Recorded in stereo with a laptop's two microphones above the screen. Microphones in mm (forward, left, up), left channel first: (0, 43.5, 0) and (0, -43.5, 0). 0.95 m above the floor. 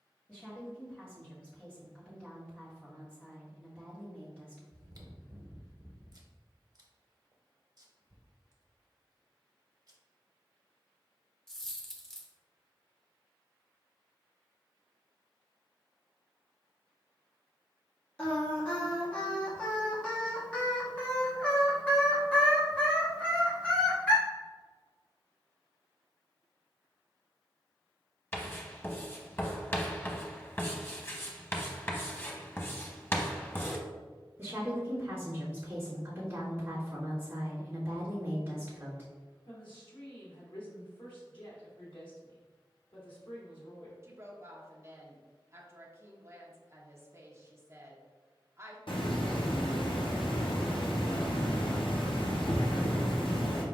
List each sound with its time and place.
0.3 s a woman speaking: 10° left (ahead or behind), 1.5 m
4.7 s chewing: 50° right (ahead or behind), 0.9 m
11.5 s a dropped coin: 5° left (ahead or behind), 0.6 m
18.2 s singing: 15° left (ahead or behind), 0.9 m
28.3 s writing: 25° left (ahead or behind), 0.7 m
34.4 s a woman speaking: 25° right (ahead or behind), 1.6 m
39.5 s a woman speaking: 65° left (ahead or behind), 1.8 m
44.0 s a woman speaking: 30° right (ahead or behind), 0.8 m
48.9 s a hiss: 80° left, 0.8 m